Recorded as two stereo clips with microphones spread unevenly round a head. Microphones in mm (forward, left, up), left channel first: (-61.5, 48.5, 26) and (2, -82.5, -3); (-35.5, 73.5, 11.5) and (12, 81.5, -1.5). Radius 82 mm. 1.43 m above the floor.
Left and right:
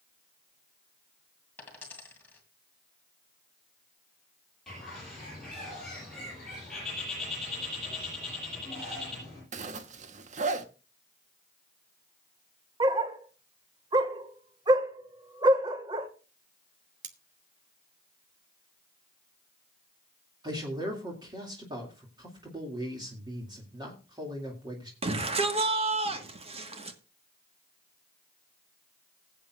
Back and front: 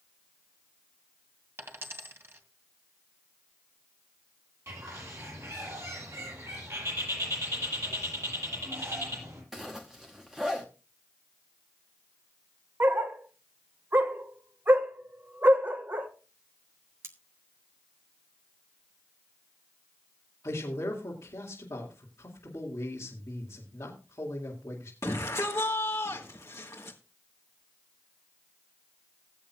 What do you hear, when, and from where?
1.6 s a dropped coin: 45° left, 2 m
4.7 s a bird: 30° left, 8.5 m
9.5 s a zipper: 90° right, 0.9 m
12.8 s a dog barking: 5° right, 1.2 m
17.0 s cutlery clinking: 25° right, 0.9 m
20.4 s a man speaking: 130° right, 2.5 m
25.0 s a shout: 115° right, 1.5 m